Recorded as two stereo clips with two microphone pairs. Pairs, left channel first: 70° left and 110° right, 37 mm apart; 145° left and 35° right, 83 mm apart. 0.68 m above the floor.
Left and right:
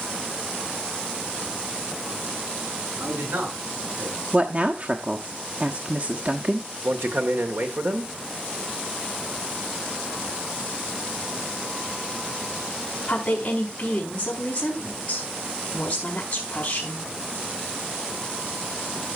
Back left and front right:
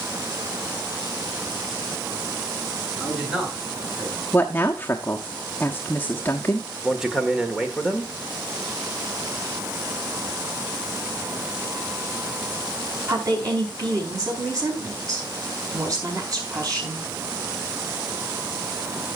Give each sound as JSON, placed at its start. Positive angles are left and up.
{"t": 3.0, "sound": "a man speaking", "azimuth_deg": -120, "distance_m": 9.5}
{"t": 4.3, "sound": "a woman speaking", "azimuth_deg": -155, "distance_m": 1.0}
{"t": 6.8, "sound": "a man speaking", "azimuth_deg": -115, "distance_m": 1.7}
{"t": 13.1, "sound": "a woman speaking", "azimuth_deg": 10, "distance_m": 4.5}